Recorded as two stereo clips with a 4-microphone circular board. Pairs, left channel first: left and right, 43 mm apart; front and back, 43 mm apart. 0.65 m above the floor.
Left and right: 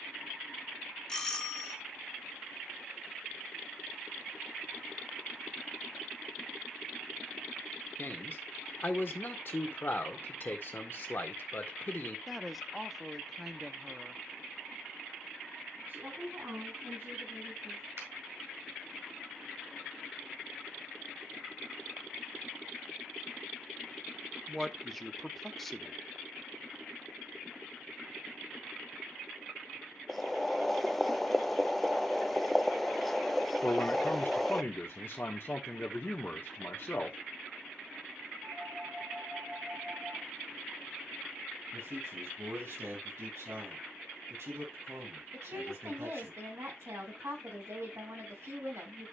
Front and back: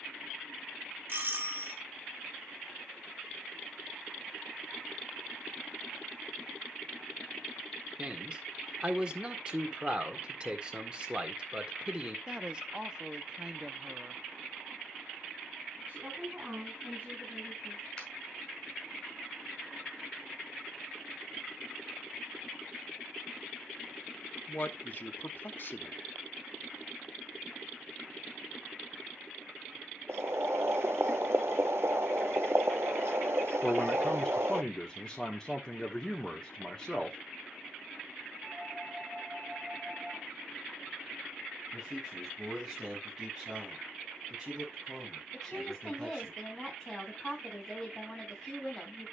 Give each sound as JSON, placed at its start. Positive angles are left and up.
{"t": 1.1, "sound": "a doorbell", "azimuth_deg": 160, "distance_m": 1.9}
{"t": 8.0, "sound": "a man speaking", "azimuth_deg": 115, "distance_m": 1.9}
{"t": 12.3, "sound": "a woman speaking", "azimuth_deg": -175, "distance_m": 0.8}
{"t": 15.9, "sound": "a woman speaking", "azimuth_deg": -125, "distance_m": 5.0}
{"t": 18.0, "sound": "a finger snap", "azimuth_deg": -70, "distance_m": 5.0}
{"t": 24.5, "sound": "a man speaking", "azimuth_deg": 5, "distance_m": 0.8}
{"t": 30.1, "sound": "boiling", "azimuth_deg": 175, "distance_m": 0.6}
{"t": 33.6, "sound": "a man speaking", "azimuth_deg": 70, "distance_m": 1.6}
{"t": 38.4, "sound": "a doorbell", "azimuth_deg": -115, "distance_m": 6.0}
{"t": 41.7, "sound": "a man speaking", "azimuth_deg": -100, "distance_m": 6.0}
{"t": 45.3, "sound": "a woman speaking", "azimuth_deg": -85, "distance_m": 5.0}